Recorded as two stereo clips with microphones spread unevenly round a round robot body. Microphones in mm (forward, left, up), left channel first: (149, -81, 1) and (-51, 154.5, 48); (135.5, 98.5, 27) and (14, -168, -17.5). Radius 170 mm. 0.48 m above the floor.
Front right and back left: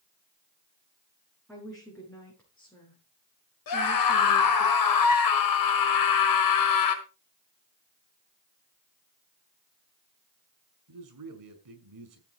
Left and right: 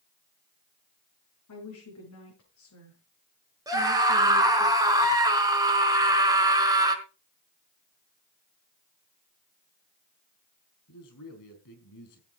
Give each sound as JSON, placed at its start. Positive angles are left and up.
{"t": 1.5, "sound": "a woman speaking", "azimuth_deg": 40, "distance_m": 6.5}
{"t": 3.7, "sound": "a scream", "azimuth_deg": -40, "distance_m": 5.0}
{"t": 10.9, "sound": "a man speaking", "azimuth_deg": 110, "distance_m": 6.0}